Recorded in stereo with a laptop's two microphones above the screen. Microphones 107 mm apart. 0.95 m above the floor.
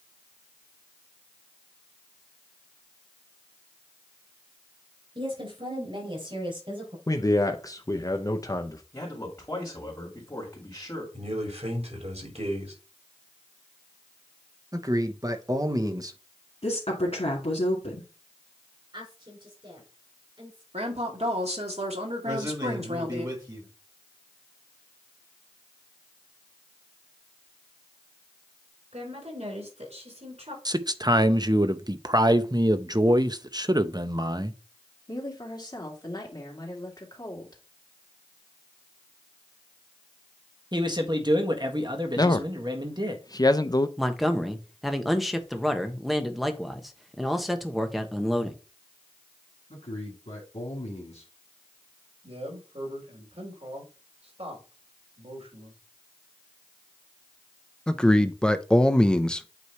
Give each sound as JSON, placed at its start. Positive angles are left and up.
{"t": 5.2, "sound": "a woman speaking", "side_deg": -50, "distance_m": 3.5}
{"t": 7.1, "sound": "a man speaking", "side_deg": 35, "distance_m": 0.7}
{"t": 8.9, "sound": "a man speaking", "side_deg": 30, "distance_m": 3.0}
{"t": 11.1, "sound": "a man speaking", "side_deg": -75, "distance_m": 3.5}
{"t": 14.7, "sound": "a man speaking", "side_deg": -35, "distance_m": 0.8}
{"t": 16.6, "sound": "a woman speaking", "side_deg": 75, "distance_m": 2.0}
{"t": 18.9, "sound": "a woman speaking", "side_deg": -50, "distance_m": 3.5}
{"t": 20.7, "sound": "a woman speaking", "side_deg": -75, "distance_m": 2.0}
{"t": 22.2, "sound": "a man speaking", "side_deg": -40, "distance_m": 1.8}
{"t": 28.9, "sound": "a woman speaking", "side_deg": -80, "distance_m": 4.5}
{"t": 30.6, "sound": "a man speaking", "side_deg": -40, "distance_m": 0.7}
{"t": 35.1, "sound": "a woman speaking", "side_deg": 40, "distance_m": 2.5}
{"t": 40.7, "sound": "a man speaking", "side_deg": -45, "distance_m": 1.5}
{"t": 42.2, "sound": "a man speaking", "side_deg": 35, "distance_m": 0.5}
{"t": 44.0, "sound": "a man speaking", "side_deg": 0, "distance_m": 1.1}
{"t": 49.7, "sound": "a man speaking", "side_deg": 80, "distance_m": 1.7}
{"t": 52.2, "sound": "a man speaking", "side_deg": -80, "distance_m": 3.0}
{"t": 57.9, "sound": "a man speaking", "side_deg": 5, "distance_m": 0.7}